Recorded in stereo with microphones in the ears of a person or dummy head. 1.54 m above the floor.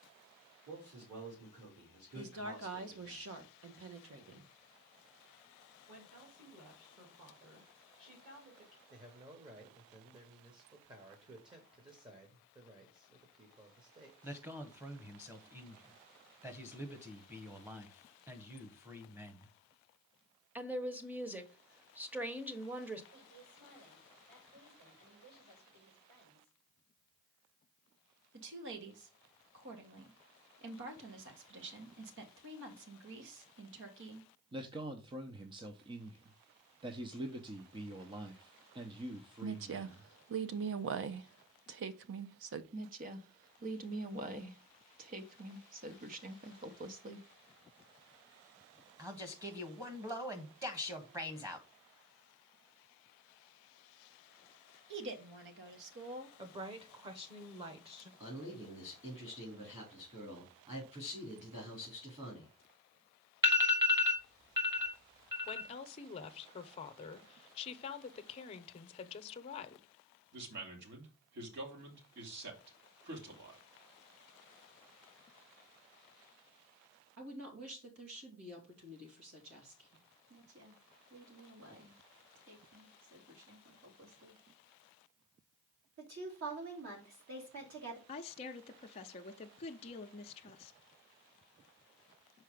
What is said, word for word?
Wolf as well as Mukogi has good. His dark eyes were sharp and penetrating. When Elsie left her father, she found that the... They have no right within their municipal power to attempt to decide the rights of the people of the state. Let God throw himself in you, that his liberty be your life, and you free men. And there was music, strange and wondrous. He is smiling. That pleased him, and he wishes us to be his friends. The two ladies, accordingly, embarked on this expedition and spent three months in Greece, in Turkey. Let God throne himself in you, that his liberty be your life, and you free Mitya, men. Lead me away, take me, said Mitya. Lead me away, take me, said Grushenka helplessly. I'll just give you one blow and dash your brains out. He didn't want to go to school. A bright, questioning light. On leaving this interesting but hapless girl, I have proceeded to the house of Stefani. When Elsie left her father, she found that the Carringtons had just arrived. This management, his government, is set, crystalline. I would not wish that there should be opportunity for such asking. Not yet. Lead me away. Take me, said Grushenka hopelessly. The two following months they spent together. I stared at the professor with a good deal of mistrust.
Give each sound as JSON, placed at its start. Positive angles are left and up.
{"t": 0.7, "sound": "a man speaking", "side_deg": -50, "distance_m": 3.5}
{"t": 2.1, "sound": "a woman speaking", "side_deg": -75, "distance_m": 1.3}
{"t": 5.9, "sound": "a woman speaking", "side_deg": -45, "distance_m": 2.5}
{"t": 8.9, "sound": "a man speaking", "side_deg": -25, "distance_m": 1.3}
{"t": 14.2, "sound": "a man speaking", "side_deg": -10, "distance_m": 1.0}
{"t": 20.6, "sound": "a woman speaking", "side_deg": -10, "distance_m": 1.0}
{"t": 23.1, "sound": "a woman speaking", "side_deg": -70, "distance_m": 5.5}
{"t": 28.3, "sound": "a woman speaking", "side_deg": -65, "distance_m": 1.6}
{"t": 34.5, "sound": "a man speaking", "side_deg": -25, "distance_m": 0.8}
{"t": 39.4, "sound": "a woman speaking", "side_deg": -65, "distance_m": 0.7}
{"t": 42.7, "sound": "a woman speaking", "side_deg": -50, "distance_m": 1.1}
{"t": 49.0, "sound": "a man speaking", "side_deg": -15, "distance_m": 1.3}
{"t": 54.9, "sound": "a woman speaking", "side_deg": -65, "distance_m": 1.5}
{"t": 56.4, "sound": "a woman speaking", "side_deg": -25, "distance_m": 1.1}
{"t": 58.2, "sound": "a man speaking", "side_deg": -25, "distance_m": 3.0}
{"t": 63.4, "sound": "an alarm", "side_deg": -15, "distance_m": 1.3}
{"t": 65.5, "sound": "a woman speaking", "side_deg": 35, "distance_m": 0.8}
{"t": 70.3, "sound": "a man speaking", "side_deg": -65, "distance_m": 2.5}
{"t": 77.2, "sound": "a woman speaking", "side_deg": -85, "distance_m": 3.0}
{"t": 80.3, "sound": "a woman speaking", "side_deg": -75, "distance_m": 3.5}
{"t": 86.0, "sound": "a woman speaking", "side_deg": -60, "distance_m": 2.5}
{"t": 88.1, "sound": "a woman speaking", "side_deg": 35, "distance_m": 0.6}